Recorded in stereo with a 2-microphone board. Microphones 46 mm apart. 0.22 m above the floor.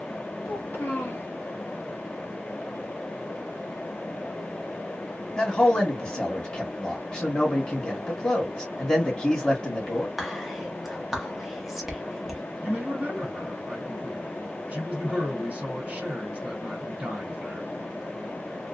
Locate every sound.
0.5 s a child speaking: 55° left (ahead or behind), 1.6 m
5.4 s a man speaking: 20° left (ahead or behind), 1.3 m
10.2 s whispering: 5° right (ahead or behind), 1.0 m
12.6 s a man speaking: 30° right (ahead or behind), 1.9 m